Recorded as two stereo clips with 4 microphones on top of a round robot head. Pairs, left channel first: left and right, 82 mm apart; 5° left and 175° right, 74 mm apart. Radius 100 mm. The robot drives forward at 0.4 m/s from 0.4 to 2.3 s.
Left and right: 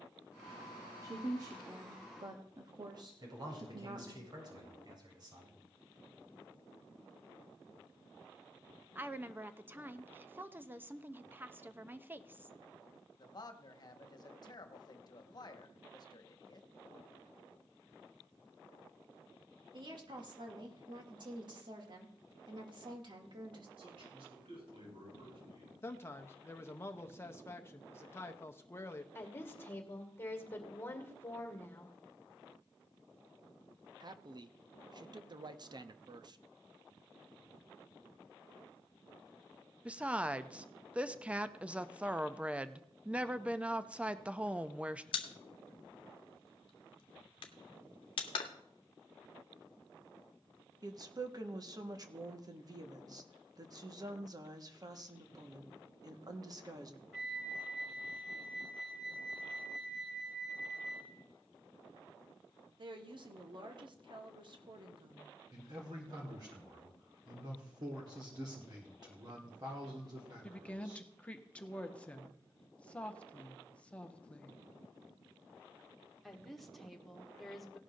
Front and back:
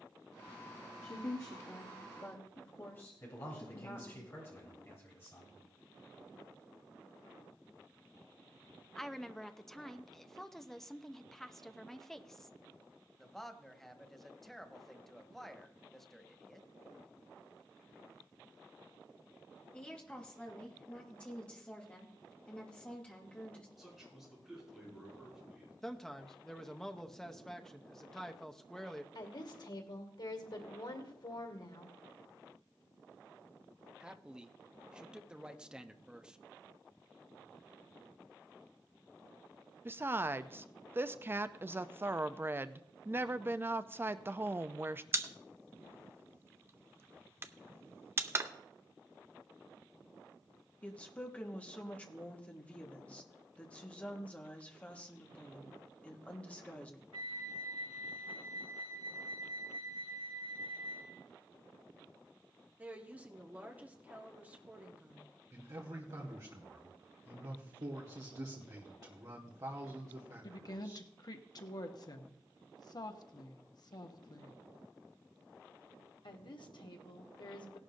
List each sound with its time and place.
1.0 s a woman speaking: 40° right, 1.5 m; by 4.2 s 60° right, 1.1 m
3.2 s a man speaking: 55° right, 7.5 m
8.9 s a woman speaking: 75° right, 0.8 m
13.2 s a man speaking: 90° left, 1.4 m
19.7 s a woman speaking: 70° right, 2.5 m
23.8 s a man speaking: 85° right, 8.5 m
25.8 s a man speaking: 80° left, 0.9 m
29.1 s a woman speaking: 25° left, 2 m
34.0 s a man speaking: 100° right, 0.9 m
39.9 s a woman speaking: 150° right, 0.6 m
45.1 s a pop: 130° left, 0.5 m
50.8 s a woman speaking: 65° right, 1.5 m
57.1 s a flute: straight behind, 2.5 m
62.8 s a woman speaking: 105° right, 1.5 m
65.5 s a man speaking: 135° right, 1.7 m
70.4 s a woman speaking: 15° left, 1.5 m
76.2 s a woman speaking: straight ahead, 1.6 m